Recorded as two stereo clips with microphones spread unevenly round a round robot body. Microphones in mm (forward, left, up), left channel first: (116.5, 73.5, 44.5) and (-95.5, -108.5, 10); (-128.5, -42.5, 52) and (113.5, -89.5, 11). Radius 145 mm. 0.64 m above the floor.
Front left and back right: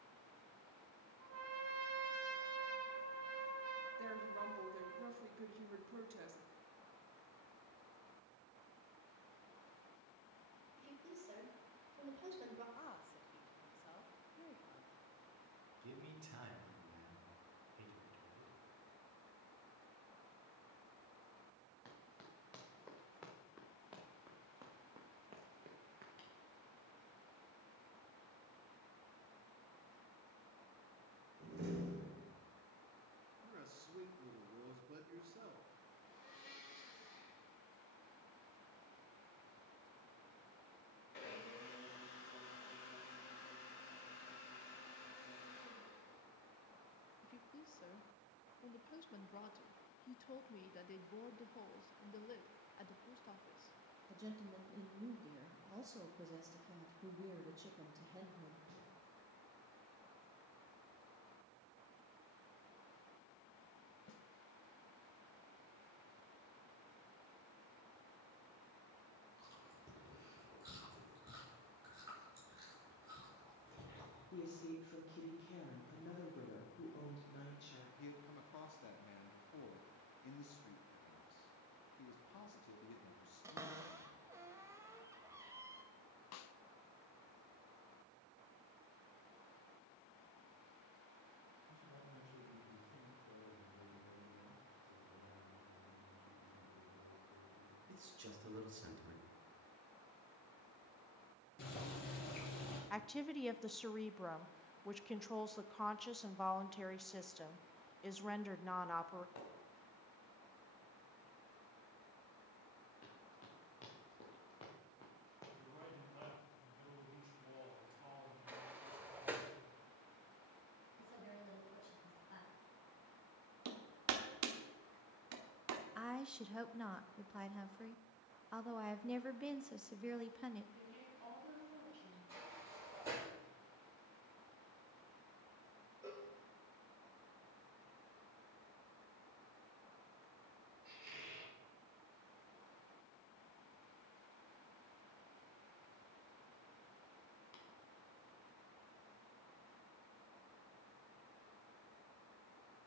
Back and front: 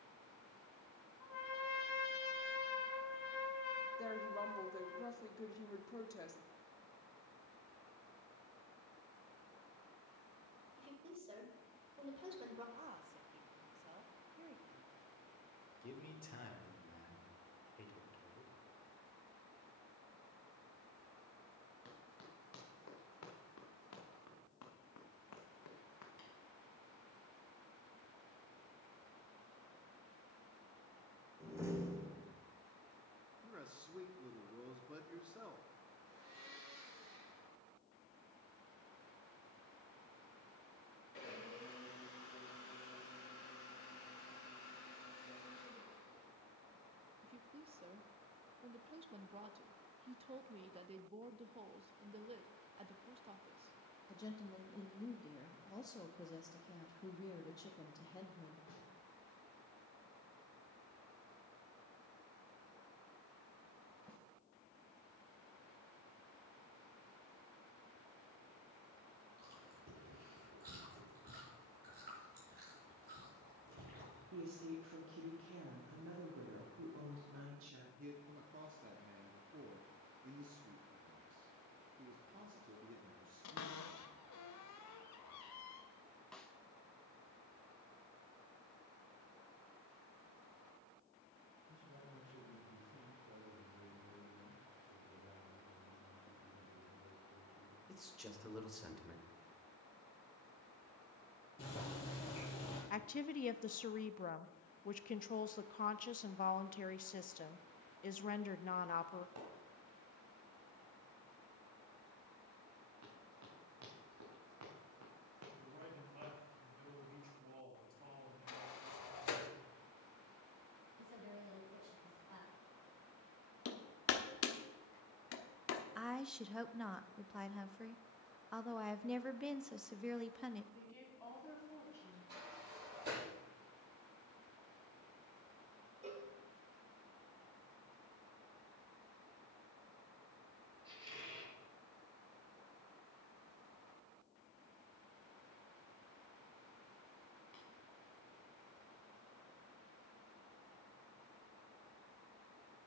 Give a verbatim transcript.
There's a rumble with a roughly good-humored protest. If you please, sir, when the postman brought... Ah, said he to himself, here he comes. Give me time, man, Peter retorted. You're a sweet little rosebud yourself. If you please, sir, when the postman brought it, he told me that they'd bored the holes in the lid at the post office. A gentleman in New Deer also possessed a cat who reared a chicken to henhood. He escaped from Kitty Cannon, another widow who owned nine chaps. He had come across that man before, in the street perhaps. He was positive he had never seen him. Mister Martin, not sure what you've seen, but it was a very great event. Took it around the world and she presented it to those poor people. It's just a little sentiment. Activity of the cerebrum, which controls the conscious and voluntary system, is rendered non-operative. To the right and left, in the middle of each wall, a tall and narrow. It's a very little push that has the button. I should hope not, replied Humphrey, although I have never been so severely punished. They take all their fortune.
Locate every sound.
1.2 s a trumpet: straight behind, 2.5 m
4.0 s a woman speaking: 110° right, 1.4 m
10.8 s a woman speaking: 75° right, 2.5 m
12.8 s a woman speaking: 30° right, 1.0 m
15.8 s a man speaking: 135° right, 2 m
21.9 s running footsteps: 120° left, 3.5 m; by 26.1 s 160° left, 1.9 m
26.2 s tapping: 110° left, 2.5 m
31.4 s a door slam: 90° right, 1.5 m
33.4 s a man speaking: 90° right, 1.1 m
36.0 s a blender: 25° right, 5.5 m
41.1 s a blender: 100° left, 4 m
47.2 s a woman speaking: 5° right, 0.7 m
54.1 s a woman speaking: 115° right, 1.1 m
58.7 s a snare drum: 155° right, 2.5 m
64.1 s a snare drum: 85° left, 0.8 m
69.4 s chewing: 60° right, 6 m
74.3 s a woman speaking: 10° right, 1.5 m
78.0 s a man speaking: 35° left, 1.0 m
83.4 s a cupboard door: 140° left, 0.8 m
86.3 s a snare drum: 75° left, 0.6 m
91.7 s a man speaking: 30° left, 2.5 m
97.9 s a man speaking: 95° right, 2.5 m
101.6 s boiling: 100° left, 3.5 m
102.9 s a woman speaking: 145° left, 0.5 m
109.3 s a splash: 10° left, 3 m
113.0 s running footsteps: 20° right, 5 m; by 116.3 s 50° right, 3 m
115.5 s a man speaking: 65° right, 5.5 m
118.5 s a sliding door: 135° left, 0.9 m
121.0 s a woman speaking: 10° right, 6 m
123.7 s hammering: 155° right, 1.0 m
126.0 s a woman speaking: 70° right, 0.7 m
130.7 s a woman speaking: 110° right, 4.5 m
132.3 s a sliding door: 60° right, 6 m
136.0 s a cowbell: 65° right, 1.7 m
140.8 s a squeak: 80° right, 5 m
147.5 s tapping: 80° left, 2 m